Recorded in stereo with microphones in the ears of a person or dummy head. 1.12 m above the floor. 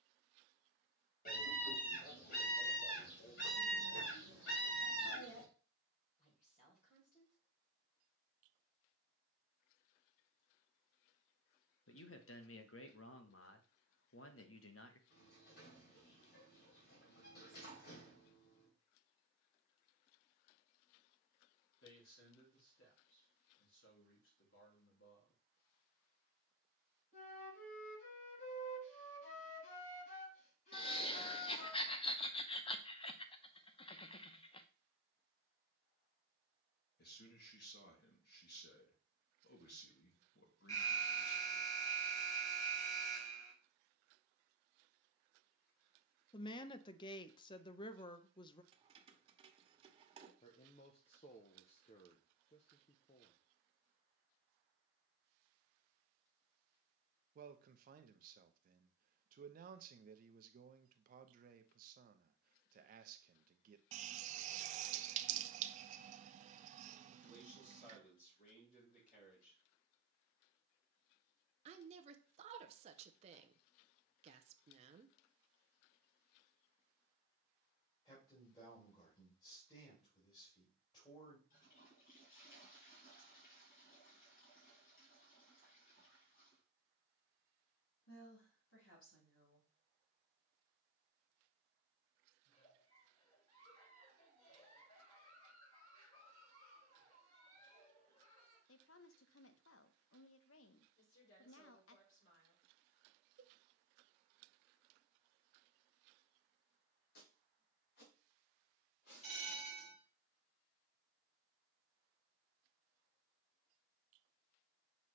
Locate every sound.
1.2 s a scream: 55° left (ahead or behind), 4 m; by 5.5 s 75° left (ahead or behind), 2 m
6.2 s a woman speaking: 45° left (ahead or behind), 3.5 m
11.9 s a man speaking: 75° left (ahead or behind), 1.0 m
15.1 s a sliding door: 65° left (ahead or behind), 3 m
21.8 s a man speaking: 75° left (ahead or behind), 2 m
27.1 s a flute: 45° left (ahead or behind), 5 m
30.7 s laughter: 30° left (ahead or behind), 0.5 m
37.0 s a man speaking: 60° left (ahead or behind), 1.8 m
40.7 s an alarm: 15° left (ahead or behind), 3 m
46.3 s a woman speaking: 25° left (ahead or behind), 0.6 m
48.7 s keys jangling: 35° right (ahead or behind), 1.3 m
50.4 s a man speaking: 35° left (ahead or behind), 0.7 m
57.4 s a man speaking: 45° right (ahead or behind), 0.7 m
63.9 s a running tap: 50° right (ahead or behind), 0.6 m
67.1 s a man speaking: 45° left (ahead or behind), 3 m
71.7 s a woman speaking: 35° right (ahead or behind), 0.7 m
78.0 s a man speaking: 25° left (ahead or behind), 3.5 m
81.5 s a toilet flushing: 55° left (ahead or behind), 3.5 m
88.1 s a woman speaking: 80° left, 3 m
92.5 s a giggle: 30° left (ahead or behind), 2.5 m
98.7 s a woman speaking: 80° left, 0.7 m
101.0 s a woman speaking: 70° left (ahead or behind), 3.5 m
103.4 s a cowbell: 80° right, 1.6 m
107.2 s footsteps: 60° left (ahead or behind), 2.5 m
109.2 s a bell: 35° left (ahead or behind), 2.5 m